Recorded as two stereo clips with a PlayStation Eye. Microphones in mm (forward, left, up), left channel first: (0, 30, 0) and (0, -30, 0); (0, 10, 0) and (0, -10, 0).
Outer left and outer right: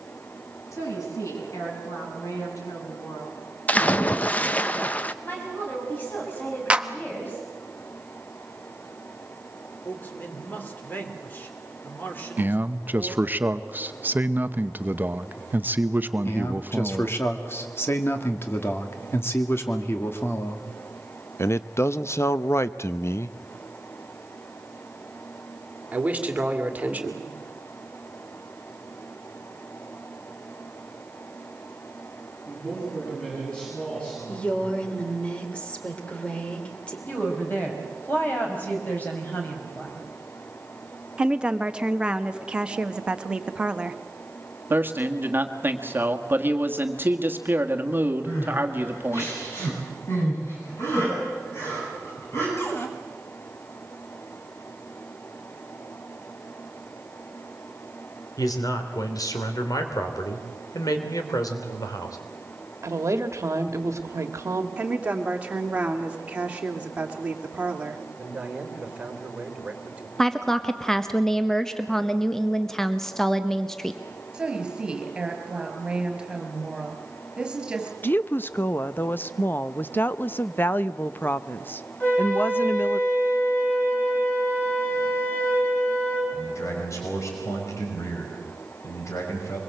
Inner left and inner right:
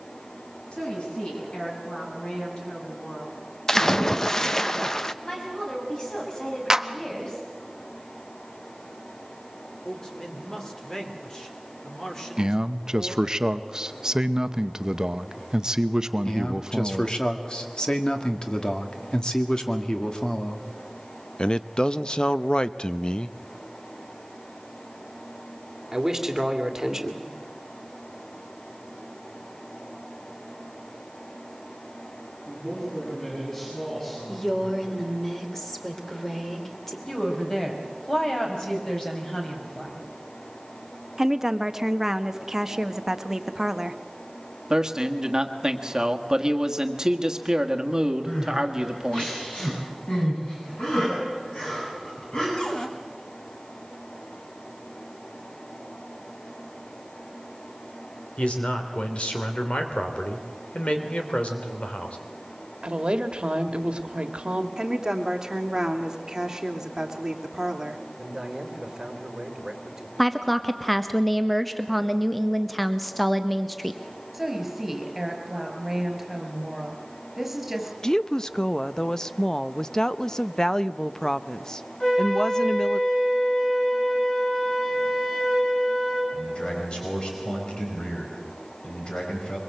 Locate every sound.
0.7 s a woman speaking: 65° left (ahead or behind), 8 m; by 3.4 s 70° left (ahead or behind), 9.5 m
3.7 s a splash: 25° left (ahead or behind), 0.7 m
5.2 s a woman speaking: 35° left (ahead or behind), 6 m
6.7 s a clap: 20° right (ahead or behind), 1.0 m
9.8 s a man speaking: 30° left (ahead or behind), 3 m
12.4 s a man speaking: 35° right (ahead or behind), 0.9 m
16.2 s a man speaking: 40° left (ahead or behind), 1.9 m
21.4 s a man speaking: 45° left (ahead or behind), 0.6 m
25.9 s a man speaking: 25° right (ahead or behind), 2.5 m
32.5 s a man speaking: 15° left (ahead or behind), 8.5 m
34.3 s a woman speaking: 20° left (ahead or behind), 3 m
37.1 s a woman speaking: 30° left (ahead or behind), 5 m
41.2 s a woman speaking: 15° right (ahead or behind), 1.2 m
44.7 s a man speaking: 35° right (ahead or behind), 1.6 m
48.3 s crying: 45° left (ahead or behind), 9 m
52.6 s a cupboard door: 40° left (ahead or behind), 3 m
58.4 s a man speaking: 80° left, 3 m
62.8 s a woman speaking: 55° right (ahead or behind), 1.8 m
64.8 s a woman speaking: 20° right (ahead or behind), 3 m
68.2 s a man speaking: 15° right (ahead or behind), 3.5 m
70.2 s a woman speaking: 5° left (ahead or behind), 1.1 m
74.3 s a woman speaking: 15° right (ahead or behind), 4.5 m
78.0 s a woman speaking: 35° left (ahead or behind), 0.7 m
82.0 s a flute: 30° left (ahead or behind), 9 m
86.3 s a man speaking: 55° left (ahead or behind), 5.5 m